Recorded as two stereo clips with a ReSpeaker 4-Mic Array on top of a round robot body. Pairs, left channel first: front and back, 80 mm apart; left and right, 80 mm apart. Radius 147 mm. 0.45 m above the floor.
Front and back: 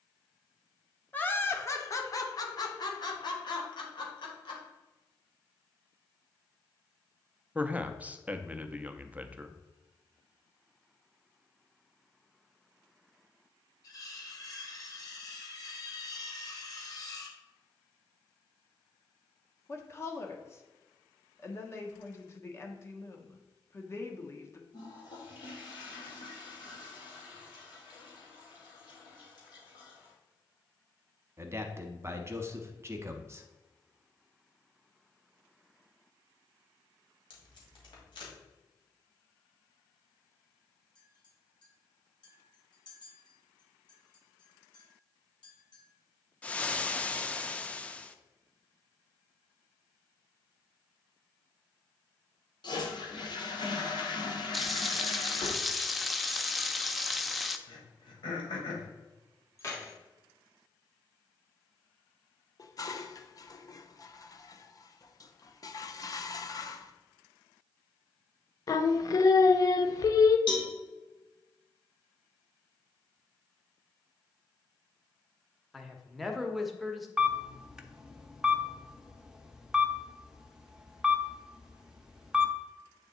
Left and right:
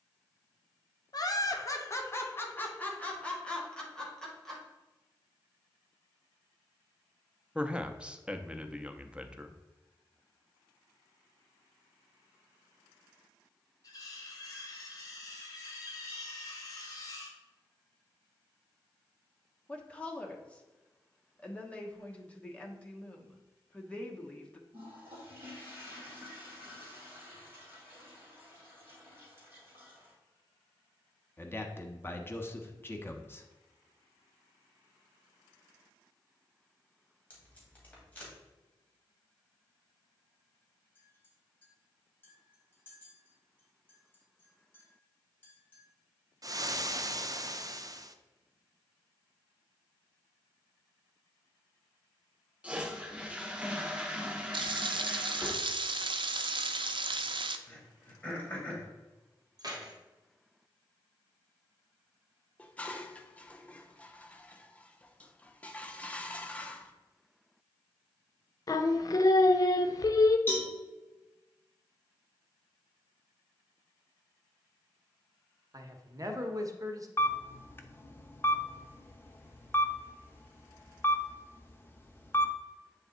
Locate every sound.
1.1 s laughter: 65° left, 1.2 m; by 4.6 s straight ahead, 2 m
7.5 s a man speaking: 145° right, 0.8 m
13.8 s cutlery clinking: 45° left, 1.6 m
19.7 s a woman speaking: 25° left, 1.5 m
24.7 s a toilet flushing: 25° right, 3 m
31.4 s a man speaking: 140° left, 1.1 m
37.3 s tape being pulled: 20° left, 2.5 m
41.0 s a clink: 25° left, 3 m
46.4 s frying: 70° right, 0.7 m
52.6 s a toilet flushing: 15° right, 1.1 m
54.5 s frying: 90° right, 0.5 m
57.7 s throat clearing: 15° left, 1.6 m
59.6 s keys jangling: 55° right, 1.5 m
62.6 s dishes clattering: 20° left, 0.8 m
68.7 s singing: 45° left, 0.5 m
70.5 s a cowbell: 20° left, 1.3 m
75.7 s a man speaking: 90° right, 1.2 m
77.2 s a camera shutter: 105° left, 1.0 m